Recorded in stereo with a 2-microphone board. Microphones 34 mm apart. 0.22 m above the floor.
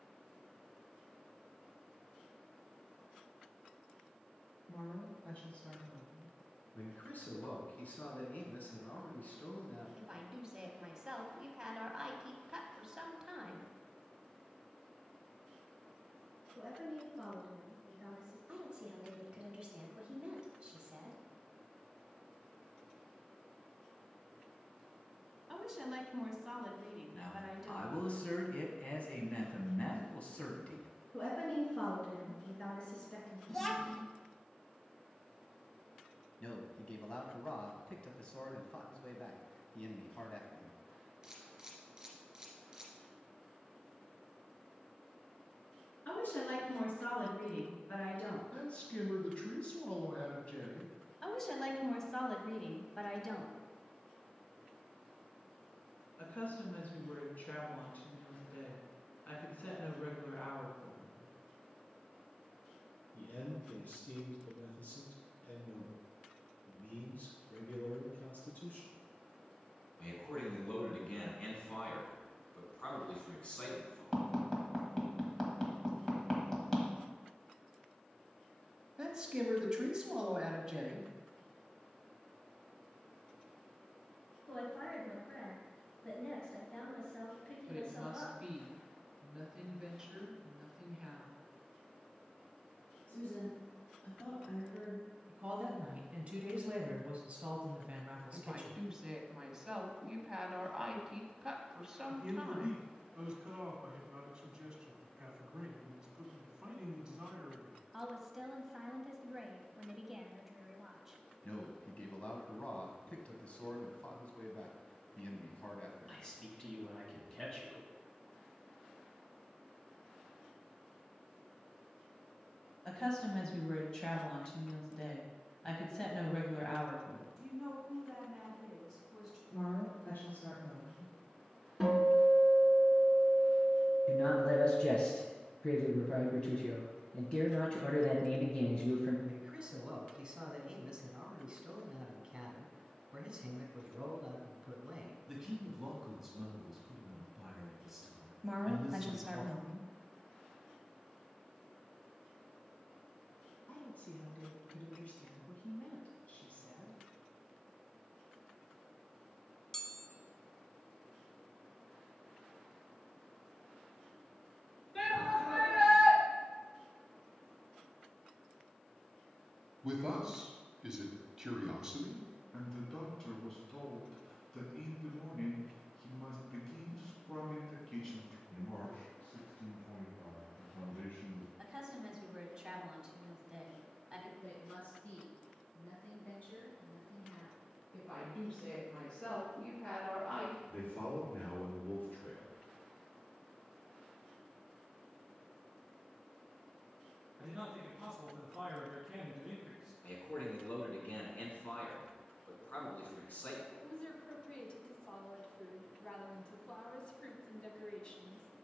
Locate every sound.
4.7 s a woman speaking: 40° left (ahead or behind), 2.0 m
6.7 s a man speaking: 60° left (ahead or behind), 2.0 m
10.0 s a woman speaking: 20° right (ahead or behind), 1.1 m
16.6 s a woman speaking: 5° right (ahead or behind), 3 m
18.5 s a woman speaking: 20° right (ahead or behind), 1.2 m
25.5 s a woman speaking: 5° right (ahead or behind), 1.3 m
27.1 s a man speaking: 45° left (ahead or behind), 1.4 m
31.1 s a woman speaking: 30° left (ahead or behind), 3 m
33.5 s a child speaking: 10° left (ahead or behind), 1.0 m
36.4 s a man speaking: 35° left (ahead or behind), 1.1 m
41.2 s a camera shutter: 15° right (ahead or behind), 3 m
46.0 s a woman speaking: 60° left (ahead or behind), 2.5 m
48.5 s a man speaking: 40° left (ahead or behind), 1.7 m
51.2 s a woman speaking: 10° left (ahead or behind), 1.0 m
56.2 s a woman speaking: 55° left (ahead or behind), 1.9 m
63.1 s a man speaking: 60° left (ahead or behind), 2.5 m
70.0 s a man speaking: 30° left (ahead or behind), 2 m
74.1 s tapping: 15° left (ahead or behind), 1.4 m
79.0 s a man speaking: 20° right (ahead or behind), 1.0 m
84.5 s a woman speaking: 35° left (ahead or behind), 1.5 m
87.7 s a woman speaking: 15° right (ahead or behind), 2.5 m
93.1 s a woman speaking: 50° left (ahead or behind), 2 m
95.3 s a woman speaking: 30° right (ahead or behind), 1.4 m
98.3 s a woman speaking: 15° right (ahead or behind), 1.1 m
102.1 s a man speaking: 20° right (ahead or behind), 1.3 m
107.9 s a woman speaking: 10° right (ahead or behind), 0.9 m
111.4 s a man speaking: 40° left (ahead or behind), 1.2 m
116.1 s a man speaking: 20° left (ahead or behind), 1.9 m
122.8 s a woman speaking: 25° left (ahead or behind), 1.1 m
127.4 s a woman speaking: 5° left (ahead or behind), 1.6 m
129.5 s a woman speaking: 60° left (ahead or behind), 2.5 m
131.8 s a guitar: centre (ahead or behind), 2 m
134.1 s a man speaking: 35° left (ahead or behind), 1.2 m
139.2 s a man speaking: 25° right (ahead or behind), 1.6 m
145.3 s a man speaking: 10° right (ahead or behind), 1.2 m
148.4 s a woman speaking: 10° right (ahead or behind), 0.9 m
153.7 s a woman speaking: 45° left (ahead or behind), 1.6 m
159.7 s a chime: 15° left (ahead or behind), 0.6 m
164.9 s a shout: 15° left (ahead or behind), 3.5 m
169.8 s a man speaking: 20° right (ahead or behind), 1.1 m
172.5 s a man speaking: 15° left (ahead or behind), 2.5 m
178.5 s a man speaking: 50° left (ahead or behind), 2.0 m
181.6 s a woman speaking: 15° right (ahead or behind), 1.4 m
184.4 s a woman speaking: 50° left (ahead or behind), 2.5 m
187.9 s a woman speaking: 25° left (ahead or behind), 2.5 m
190.7 s a man speaking: 60° left (ahead or behind), 3 m
197.4 s a man speaking: 20° right (ahead or behind), 2 m
200.0 s a man speaking: 55° left (ahead or behind), 2 m
203.7 s a woman speaking: 30° left (ahead or behind), 1.2 m